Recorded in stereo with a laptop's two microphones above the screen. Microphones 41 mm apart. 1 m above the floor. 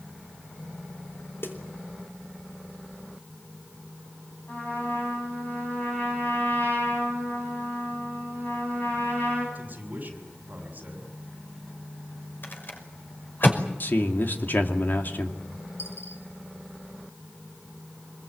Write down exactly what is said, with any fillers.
Seeing this, the gentleman asked him,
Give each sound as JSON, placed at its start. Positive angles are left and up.
{"t": 1.4, "sound": "a snare drum", "side_deg": 70, "distance_m": 3.5}
{"t": 4.5, "sound": "a trumpet", "side_deg": 40, "distance_m": 9.5}
{"t": 9.6, "sound": "a man speaking", "side_deg": -45, "distance_m": 6.0}
{"t": 12.4, "sound": "a rattle", "side_deg": 55, "distance_m": 5.5}
{"t": 13.8, "sound": "a man speaking", "side_deg": 55, "distance_m": 2.5}
{"t": 15.8, "sound": "a dropped coin", "side_deg": 75, "distance_m": 3.5}